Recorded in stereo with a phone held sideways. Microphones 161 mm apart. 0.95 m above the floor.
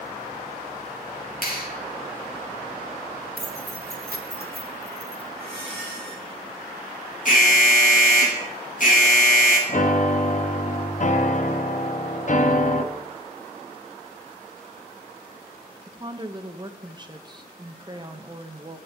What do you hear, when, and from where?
1.4 s a clap: 65° left (ahead or behind), 1.6 m
3.4 s keys jangling: 70° right (ahead or behind), 0.8 m
5.4 s a squeak: 10° left (ahead or behind), 4.5 m
7.2 s an alarm: 55° left (ahead or behind), 1.7 m
9.7 s a piano: 50° left (ahead or behind), 0.6 m
15.9 s a woman speaking: 30° right (ahead or behind), 0.6 m